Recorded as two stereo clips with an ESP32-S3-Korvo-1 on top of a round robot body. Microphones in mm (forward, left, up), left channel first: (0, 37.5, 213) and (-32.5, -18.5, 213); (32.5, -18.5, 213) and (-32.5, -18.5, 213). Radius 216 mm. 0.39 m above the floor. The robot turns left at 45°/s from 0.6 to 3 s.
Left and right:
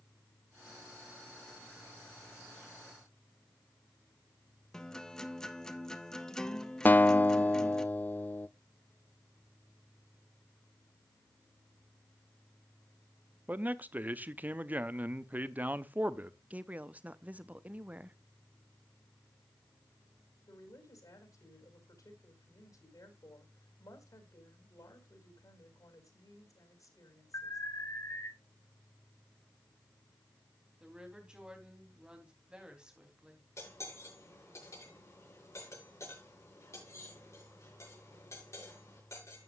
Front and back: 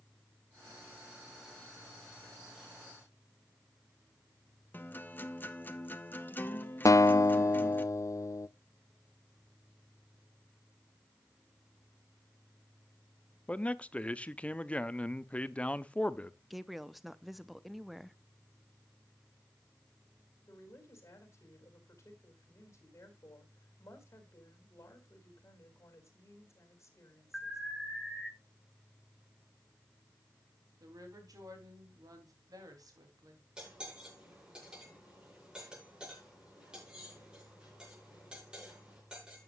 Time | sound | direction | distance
4.7 | a guitar | 10° right | 1.4 m
6.8 | a guitar | 10° left | 0.6 m
13.5 | a man speaking | 65° right | 1.1 m
16.5 | a woman speaking | 95° right | 1.1 m
20.4 | a woman speaking | 40° left | 4.5 m
27.3 | an alarm | 95° left | 3 m
30.8 | a woman speaking | 165° left | 3.5 m
33.6 | cutlery clinking | 105° left | 6.5 m